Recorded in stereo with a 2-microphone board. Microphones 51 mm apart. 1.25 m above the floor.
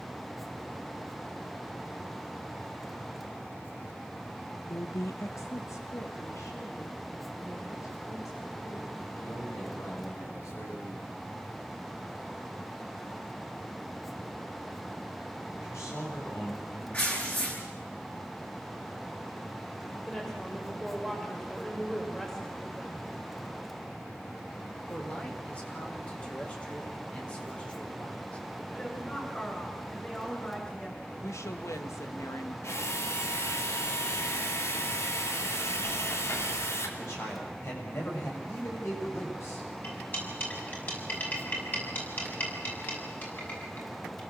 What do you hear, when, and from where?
4.7 s a woman speaking: 75° left (ahead or behind), 0.8 m
9.2 s a man speaking: 80° left, 9.5 m
15.6 s a man speaking: 70° left (ahead or behind), 8.5 m
16.9 s tearing paper: 35° left (ahead or behind), 7.5 m
20.1 s a woman speaking: 10° left (ahead or behind), 5 m
24.9 s a man speaking: 25° left (ahead or behind), 4 m
28.7 s a woman speaking: 25° left (ahead or behind), 7.5 m
31.2 s a woman speaking: 75° left (ahead or behind), 1.8 m
32.6 s a drill: 65° left (ahead or behind), 3 m
37.0 s a man speaking: 55° left (ahead or behind), 7 m
39.8 s cutlery clinking: 35° left (ahead or behind), 6.5 m